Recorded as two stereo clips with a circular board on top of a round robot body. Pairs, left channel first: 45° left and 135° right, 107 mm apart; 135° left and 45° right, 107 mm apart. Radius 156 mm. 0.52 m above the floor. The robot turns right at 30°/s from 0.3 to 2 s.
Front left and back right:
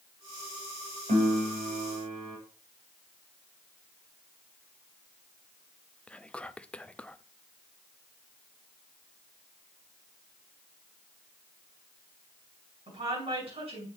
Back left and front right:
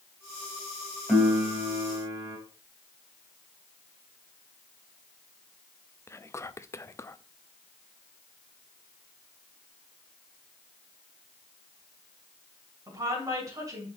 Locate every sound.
1.1 s a piano: 135° right, 2.5 m; by 2.4 s 110° right, 2.5 m
6.1 s whispering: 110° left, 0.7 m
12.9 s a woman speaking: 105° right, 6 m